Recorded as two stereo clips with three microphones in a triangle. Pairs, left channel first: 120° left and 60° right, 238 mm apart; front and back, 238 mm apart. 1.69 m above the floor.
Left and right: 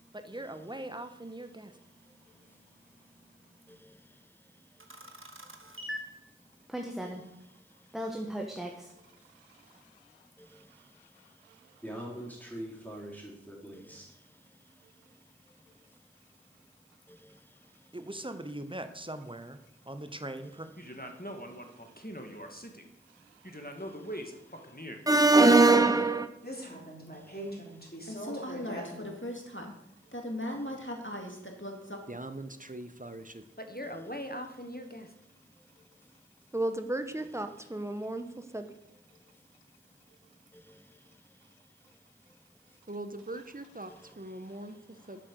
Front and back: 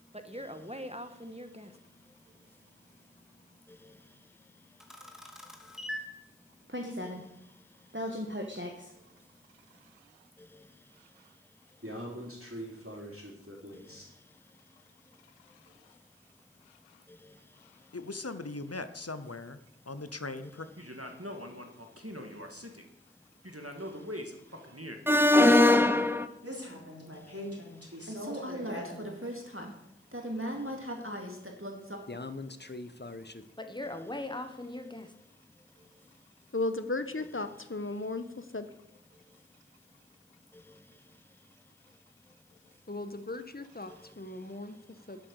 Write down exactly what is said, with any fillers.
but you're away off in your desert. twenty-seven. Belgian poached eggs. The almond tree flourishes at least. It was somebody you met somewhere on the train. Per you do not know on what volcano you are sitting. You do not know the ways of buccaneers. This happened my patron to be and sold so I learned for the first time that a man might have eyes that looked up. The almond tree flourishes. But you're away off in your guest. I will divert your thoughts from a mournful subject. I will divert your thoughts from a mournful subject.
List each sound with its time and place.
0.1 s a woman speaking: 125° right, 0.9 m
4.8 s a camera shutter: 90° right, 1.2 m
6.7 s a woman speaking: 150° right, 1.2 m
11.8 s a man speaking: 155° right, 4 m
17.9 s a man speaking: 5° left, 0.8 m
20.8 s a man speaking: 170° left, 1.7 m
25.1 s an alarm: 115° right, 0.6 m
26.4 s a woman speaking: 170° left, 3.5 m
28.1 s a woman speaking: 155° left, 2 m
32.1 s a man speaking: 20° right, 0.7 m
33.6 s a woman speaking: 70° left, 1.2 m
36.5 s a woman speaking: 15° left, 0.9 m
42.9 s a woman speaking: 25° right, 0.8 m